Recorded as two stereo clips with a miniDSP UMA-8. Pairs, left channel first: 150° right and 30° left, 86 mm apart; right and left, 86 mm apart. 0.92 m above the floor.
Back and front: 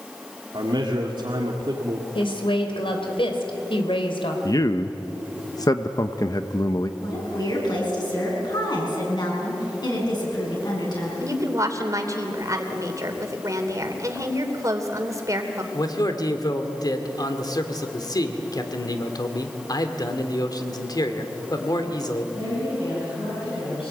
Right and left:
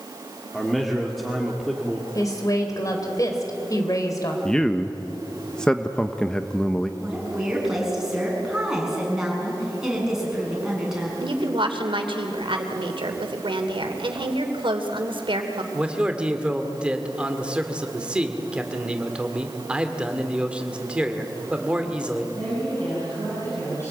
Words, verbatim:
Our measure of time applicable. A suede gloved fist he raised on. You, said the Pumpkinhead gloomily. What a weird place to serve pie, said Malcolm in a disapproving undertone. You can wash in my chamber, added the Major with a grand air, and hang your clothes on the spare hook. What your Diego did on the surface of the sea, Captain Nemo told me, I've done in the ocean's interior, but more easily.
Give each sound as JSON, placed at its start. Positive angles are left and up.
{"t": 0.5, "sound": "a man speaking", "azimuth_deg": 0, "distance_m": 2.0}
{"t": 2.1, "sound": "a woman speaking", "azimuth_deg": -135, "distance_m": 3.5}
{"t": 4.5, "sound": "a man speaking", "azimuth_deg": -170, "distance_m": 0.9}
{"t": 7.0, "sound": "a woman speaking", "azimuth_deg": 175, "distance_m": 7.5}
{"t": 11.2, "sound": "a woman speaking", "azimuth_deg": 80, "distance_m": 3.0}
{"t": 15.7, "sound": "a man speaking", "azimuth_deg": 170, "distance_m": 2.0}
{"t": 22.4, "sound": "a woman speaking", "azimuth_deg": -145, "distance_m": 8.5}